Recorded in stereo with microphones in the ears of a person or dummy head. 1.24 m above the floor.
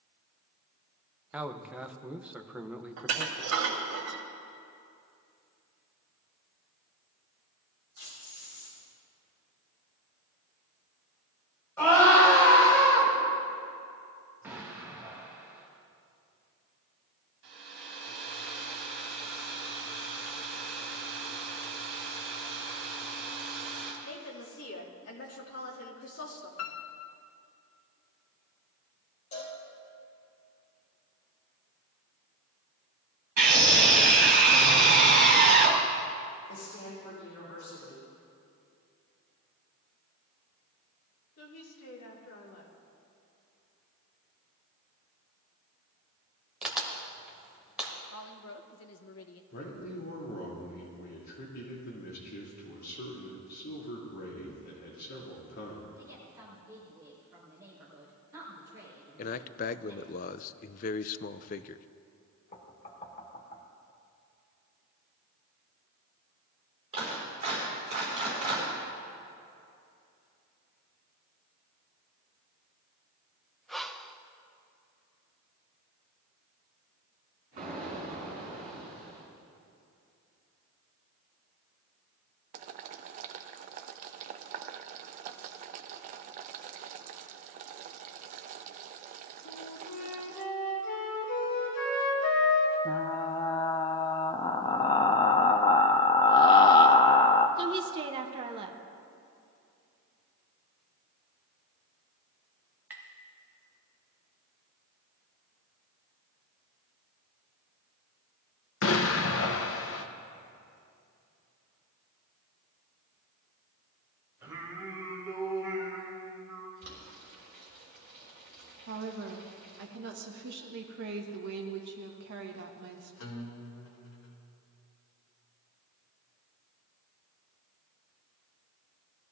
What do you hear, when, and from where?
1.3 s a man speaking: 5° right (ahead or behind), 0.8 m
3.0 s dishes clattering: 80° right, 1.7 m
8.0 s keys jangling: 65° left (ahead or behind), 5 m
11.8 s a scream: 15° left (ahead or behind), 5.5 m
14.4 s an explosion: 10° right (ahead or behind), 2 m
17.4 s a hair dryer: 65° right (ahead or behind), 2.5 m
24.0 s a woman speaking: 80° left, 2.5 m
26.6 s a piano: 80° left, 1.0 m
29.3 s a cowbell: 45° left (ahead or behind), 5.5 m
33.4 s a scream: 50° right (ahead or behind), 3.5 m
36.5 s a woman speaking: 80° left, 4 m
41.4 s a woman speaking: 85° left, 2.5 m
46.6 s a crack: centre (ahead or behind), 1.5 m
48.1 s a woman speaking: 75° left (ahead or behind), 1.1 m
49.5 s a man speaking: 65° left (ahead or behind), 3 m
56.0 s a woman speaking: 15° right (ahead or behind), 5.5 m
59.2 s a man speaking: 45° left (ahead or behind), 0.5 m
62.5 s knocking: 40° left (ahead or behind), 1.9 m
66.9 s a clap: 35° right (ahead or behind), 4.5 m
73.7 s breathing: 5° left (ahead or behind), 0.5 m
77.6 s an explosion: 40° right (ahead or behind), 5 m
82.5 s boiling: 45° right (ahead or behind), 0.5 m
89.5 s a flute: 80° left, 2.5 m
92.8 s frying: 25° left (ahead or behind), 0.8 m
97.6 s a woman speaking: 25° right (ahead or behind), 0.7 m
102.9 s tapping: 10° right (ahead or behind), 1.4 m
108.8 s an explosion: 70° left (ahead or behind), 0.9 m
114.4 s singing: 10° right (ahead or behind), 1.6 m
116.8 s boiling: 45° right (ahead or behind), 3 m
118.9 s a woman speaking: 65° right (ahead or behind), 1.5 m
123.2 s a guitar: 70° left (ahead or behind), 1.8 m